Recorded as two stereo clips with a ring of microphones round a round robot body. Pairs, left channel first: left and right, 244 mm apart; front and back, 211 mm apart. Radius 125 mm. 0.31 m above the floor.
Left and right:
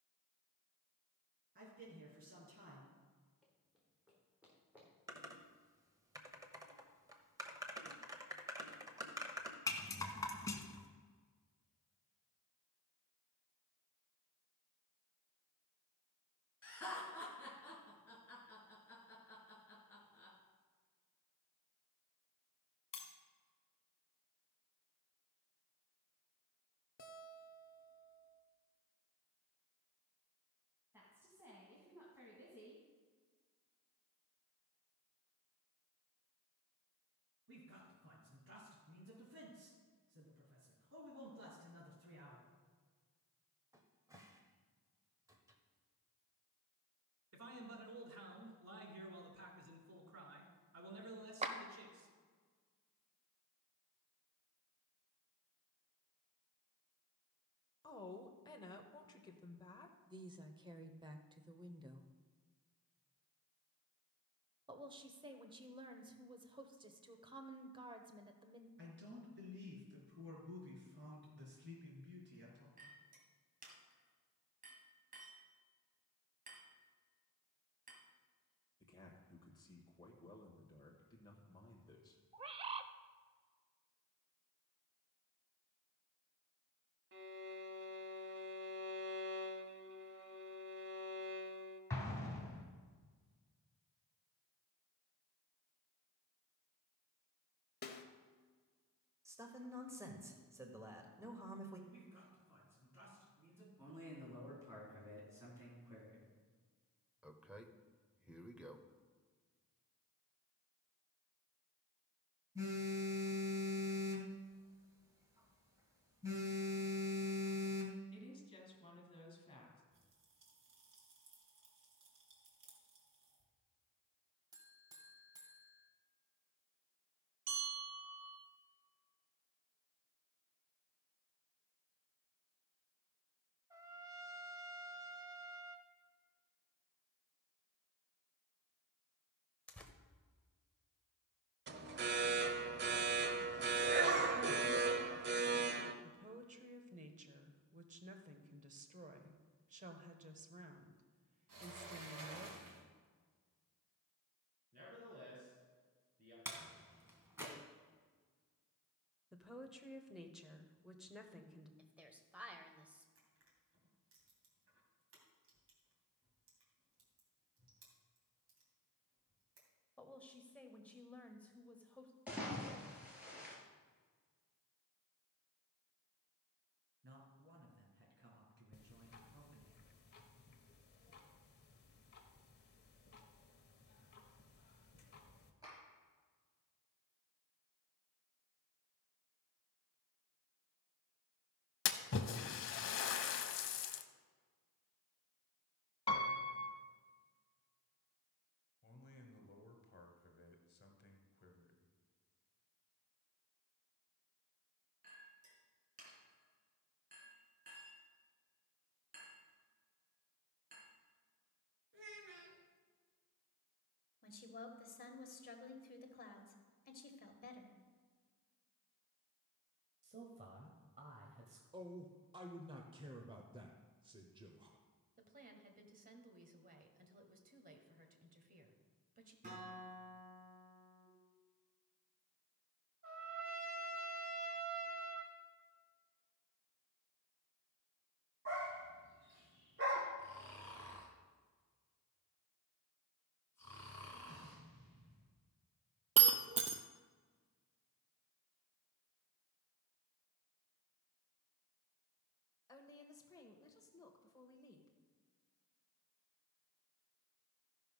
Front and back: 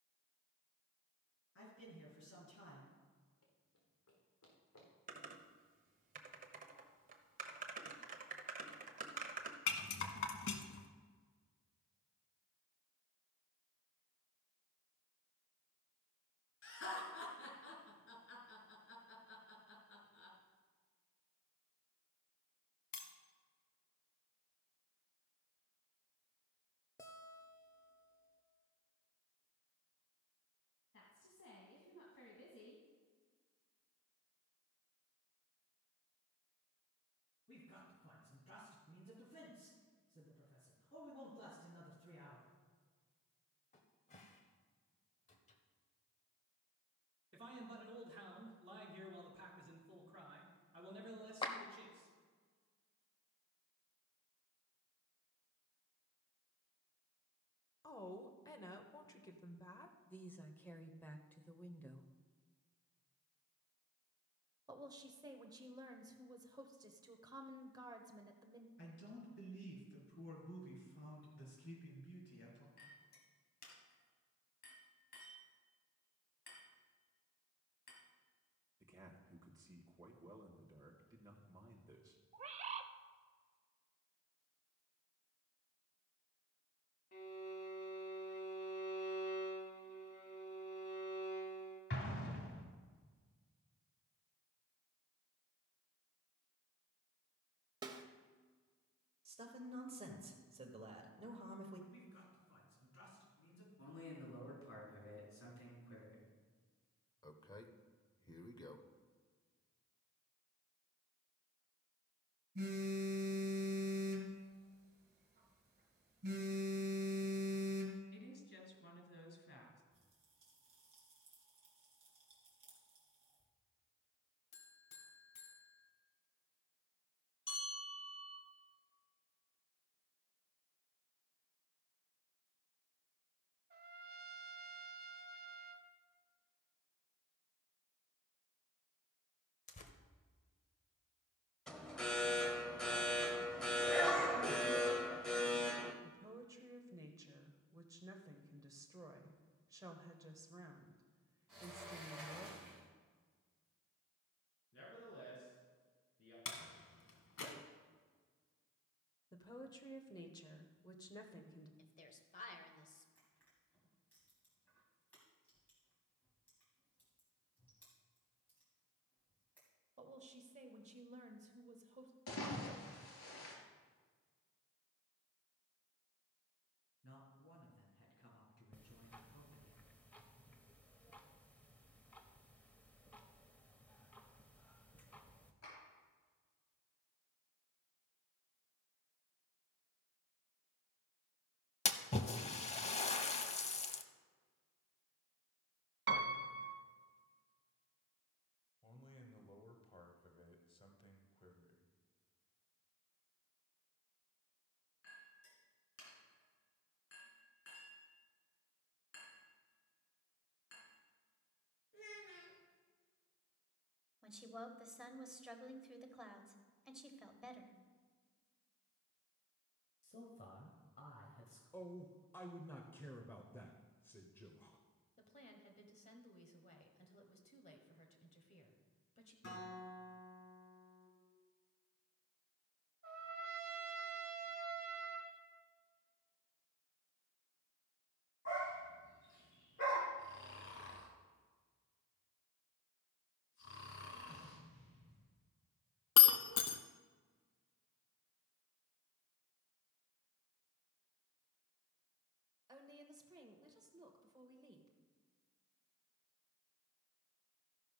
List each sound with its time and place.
1.6 s a man speaking: 40° right, 4.5 m
3.4 s running footsteps: straight ahead, 3.5 m; by 4.9 s 10° right, 4.5 m
5.1 s typing on a keyboard: 160° right, 1.0 m
9.7 s a rattle: 15° left, 1.2 m
16.6 s laughter: 5° left, 4 m
22.9 s breaking glass: 25° left, 1.8 m
27.0 s a guitar: 75° left, 1.1 m
30.9 s a woman speaking: 10° right, 2 m
37.5 s a man speaking: 60° right, 3 m
43.7 s a cupboard door: 25° right, 1.1 m
47.3 s a man speaking: 115° right, 3 m
51.4 s a clap: 50° right, 0.9 m
57.8 s a woman speaking: 45° left, 1.0 m
60.1 s a woman speaking: 65° right, 0.9 m
64.7 s a woman speaking: 135° right, 1.0 m
68.8 s a man speaking: 45° right, 4.5 m
72.8 s a clink: 40° right, 1.9 m
78.8 s a man speaking: 135° left, 1.3 m
82.3 s a bird: 145° right, 0.5 m
87.1 s a violin: 55° right, 0.9 m
91.9 s an explosion: 15° left, 2 m
97.8 s a snare drum: 120° left, 1.3 m
99.2 s a man speaking: 160° right, 1.5 m
101.9 s a man speaking: 10° right, 4.5 m
103.8 s a man speaking: 15° right, 4 m
107.2 s a man speaking: 15° right, 0.9 m
112.5 s a phone buzzing: 160° right, 2 m
118.1 s a woman speaking: 25° left, 3 m
119.9 s a pop: 120° right, 3.5 m
124.5 s a buzzer: 20° right, 1.5 m
127.5 s a bell: 70° right, 3.5 m
133.7 s a trumpet: 165° right, 0.6 m
139.7 s tearing paper: 10° left, 1.1 m
141.7 s an alarm: 85° right, 0.9 m
146.0 s a woman speaking: 120° right, 1.1 m
151.5 s a sliding door: 90° right, 3 m
154.7 s a man speaking: 35° right, 4.5 m
156.4 s a door slam: 10° right, 1.7 m
159.3 s a woman speaking: 5° right, 0.9 m
161.8 s a woman speaking: 10° right, 1.2 m
163.2 s crushing: 80° right, 3 m
170.0 s a woman speaking: 170° left, 1.3 m
172.3 s a splash: 5° right, 3 m
177.0 s a man speaking: 45° right, 3.5 m
178.7 s ticking: 80° left, 1.1 m
185.6 s a clap: 15° right, 5.5 m
191.8 s a splash: 60° left, 0.8 m
196.1 s a piano: 155° left, 1.5 m
198.8 s a man speaking: 55° left, 1.5 m
205.0 s a clink: 35° right, 3.5 m
211.9 s a child speaking: 55° right, 3 m
214.2 s a woman speaking: 95° left, 1.4 m
220.0 s a man speaking: 40° right, 1.4 m
221.7 s a man speaking: 65° right, 1.0 m
225.2 s a woman speaking: 50° right, 1.5 m
229.4 s a guitar: 35° right, 4 m
233.0 s a trumpet: 125° right, 2.5 m
238.4 s a dog barking: 45° right, 5 m
240.2 s snoring: 10° left, 3 m
244.3 s an explosion: 55° right, 3 m
246.2 s breaking glass: 30° right, 0.8 m
252.7 s a woman speaking: 140° left, 1.3 m